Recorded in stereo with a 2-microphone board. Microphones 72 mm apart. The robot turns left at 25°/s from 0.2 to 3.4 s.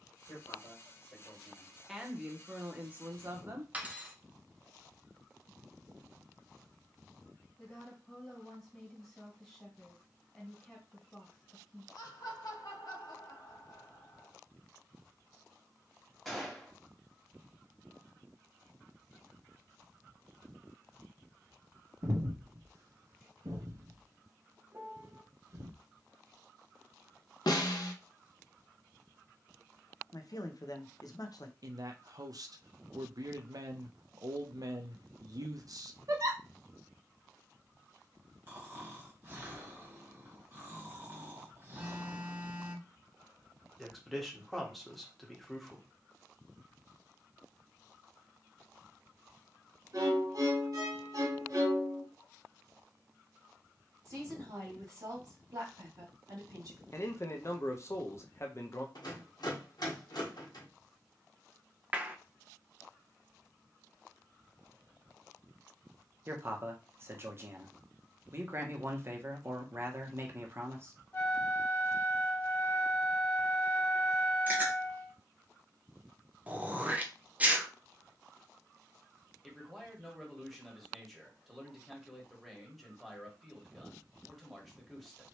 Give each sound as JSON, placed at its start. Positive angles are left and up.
{"t": 0.3, "sound": "a man speaking", "azimuth_deg": 95, "distance_m": 1.7}
{"t": 1.9, "sound": "a woman speaking", "azimuth_deg": 0, "distance_m": 0.7}
{"t": 3.7, "sound": "cutlery clinking", "side_deg": -15, "distance_m": 0.7}
{"t": 7.6, "sound": "a woman speaking", "side_deg": 15, "distance_m": 1.8}
{"t": 11.9, "sound": "laughter", "side_deg": 60, "distance_m": 1.4}
{"t": 16.2, "sound": "a gunshot", "side_deg": 5, "distance_m": 1.3}
{"t": 22.0, "sound": "breathing", "side_deg": -45, "distance_m": 0.7}
{"t": 24.7, "sound": "a piano", "side_deg": -25, "distance_m": 0.8}
{"t": 27.5, "sound": "a snare drum", "side_deg": 70, "distance_m": 0.7}
{"t": 30.1, "sound": "a man speaking", "side_deg": 55, "distance_m": 0.7}
{"t": 31.6, "sound": "a man speaking", "side_deg": -60, "distance_m": 0.5}
{"t": 36.1, "sound": "a giggle", "side_deg": -55, "distance_m": 0.8}
{"t": 38.5, "sound": "snoring", "side_deg": -30, "distance_m": 1.5}
{"t": 41.7, "sound": "a phone buzzing", "side_deg": -25, "distance_m": 1.0}
{"t": 43.8, "sound": "a man speaking", "side_deg": 0, "distance_m": 1.1}
{"t": 49.9, "sound": "a violin", "side_deg": -55, "distance_m": 1.6}
{"t": 54.0, "sound": "a woman speaking", "side_deg": -65, "distance_m": 1.8}
{"t": 56.9, "sound": "a man speaking", "side_deg": 40, "distance_m": 0.8}
{"t": 59.0, "sound": "a rattle", "side_deg": 70, "distance_m": 1.3}
{"t": 61.9, "sound": "a clap", "side_deg": -20, "distance_m": 0.6}
{"t": 66.3, "sound": "a man speaking", "side_deg": -35, "distance_m": 0.8}
{"t": 71.1, "sound": "a flute", "side_deg": 25, "distance_m": 1.0}
{"t": 74.5, "sound": "chewing", "side_deg": -20, "distance_m": 1.2}
{"t": 76.5, "sound": "throat clearing", "side_deg": -20, "distance_m": 0.6}
{"t": 79.4, "sound": "a man speaking", "side_deg": 0, "distance_m": 1.4}